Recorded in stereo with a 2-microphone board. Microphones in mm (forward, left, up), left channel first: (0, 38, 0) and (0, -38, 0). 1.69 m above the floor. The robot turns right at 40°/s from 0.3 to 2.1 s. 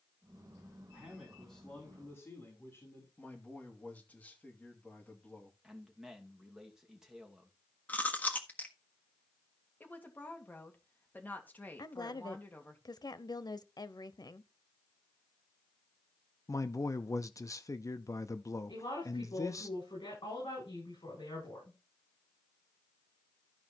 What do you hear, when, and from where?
0.9 s a man speaking: 15° right, 5 m; by 3.1 s 30° left, 5 m
3.2 s a man speaking: 15° left (ahead or behind), 2.5 m
5.6 s a man speaking: 10° right (ahead or behind), 2.5 m
7.9 s chewing: 20° left (ahead or behind), 1.5 m
9.8 s a woman speaking: 20° left (ahead or behind), 2 m
11.8 s a woman speaking: 60° left (ahead or behind), 0.7 m
16.5 s a man speaking: 40° left (ahead or behind), 0.6 m
18.7 s a woman speaking: 75° left (ahead or behind), 8 m